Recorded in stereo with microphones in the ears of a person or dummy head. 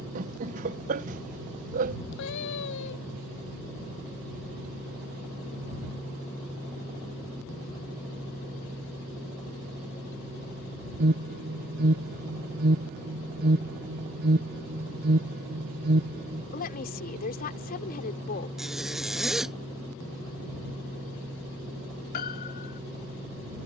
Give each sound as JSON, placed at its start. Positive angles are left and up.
{"t": 0.1, "sound": "laughter", "side_deg": -45}
{"t": 2.1, "sound": "a cat meowing", "side_deg": 65}
{"t": 11.0, "sound": "an alarm", "side_deg": -50}
{"t": 16.5, "sound": "a woman speaking", "side_deg": 50}
{"t": 18.6, "sound": "a zipper", "side_deg": -5}
{"t": 22.1, "sound": "a piano", "side_deg": 55}